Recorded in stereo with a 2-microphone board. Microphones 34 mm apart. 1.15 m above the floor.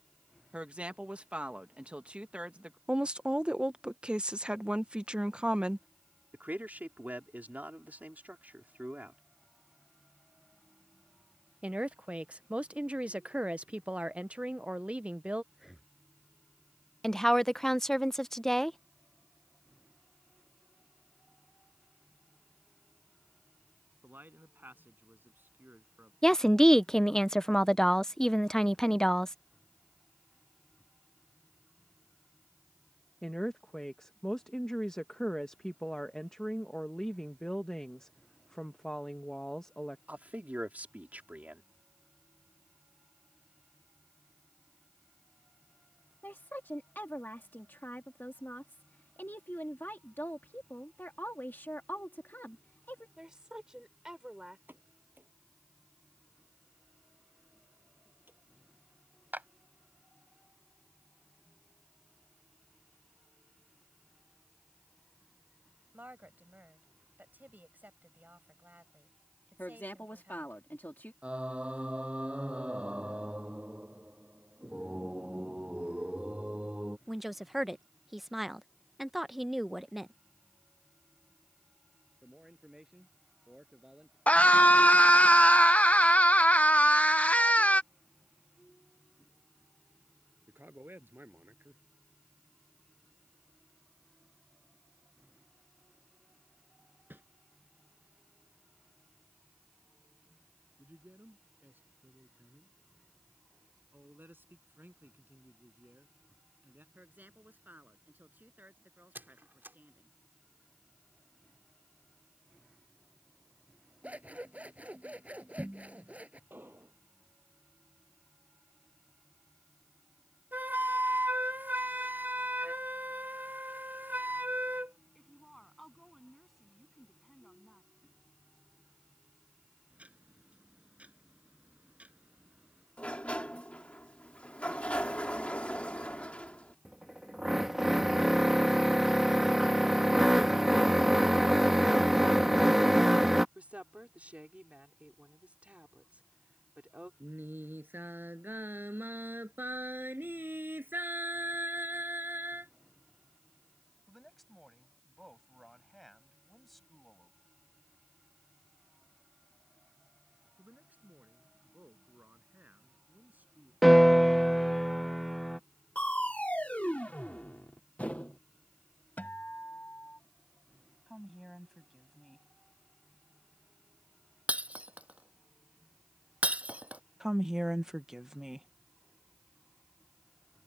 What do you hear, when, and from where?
0.5 s a woman speaking: 40° right (ahead or behind)
2.9 s a woman speaking: 30° right (ahead or behind)
6.3 s a man speaking: 55° right (ahead or behind)
11.6 s a woman speaking: 40° right (ahead or behind)
15.5 s breathing: 5° right (ahead or behind)
17.0 s a woman speaking: 10° left (ahead or behind)
24.0 s a man speaking: 80° right
26.2 s a woman speaking: 15° left (ahead or behind)
33.2 s a woman speaking: 20° left (ahead or behind)
40.1 s a man speaking: 50° right (ahead or behind)
46.2 s a woman speaking: 80° left
53.2 s a woman speaking: 20° right (ahead or behind)
54.7 s a pop: 85° right
59.3 s a clap: 60° right (ahead or behind)
65.9 s a woman speaking: 60° right (ahead or behind)
69.6 s a woman speaking: 80° left
71.2 s singing: 35° right (ahead or behind)
77.1 s a woman speaking: 5° right (ahead or behind)
82.2 s a man speaking: 15° right (ahead or behind)
84.3 s a scream: 40° left (ahead or behind)
90.5 s a man speaking: 80° right
97.1 s a whoosh: 75° right (ahead or behind)
100.8 s a man speaking: 70° right (ahead or behind)
103.9 s a man speaking: 85° right
107.0 s a woman speaking: 60° right (ahead or behind)
109.2 s a squeak: 85° right
114.0 s scissors: 45° right (ahead or behind)
116.5 s an explosion: 80° right
120.5 s a flute: 70° right (ahead or behind)
125.2 s a woman speaking: centre (ahead or behind)
129.9 s ticking: 45° right (ahead or behind)
133.0 s a sliding door: 40° left (ahead or behind)
136.8 s a drill: 10° right (ahead or behind)
143.6 s a woman speaking: 45° right (ahead or behind)
147.2 s singing: 85° right
154.1 s a man speaking: centre (ahead or behind)
160.6 s a man speaking: 55° right (ahead or behind)
163.8 s a piano: 5° left (ahead or behind)
165.9 s crushing: 40° left (ahead or behind)
169.2 s a guitar: 55° left (ahead or behind)
171.1 s a woman speaking: centre (ahead or behind)
174.5 s breaking glass: 40° right (ahead or behind)
177.2 s a woman speaking: 20° right (ahead or behind)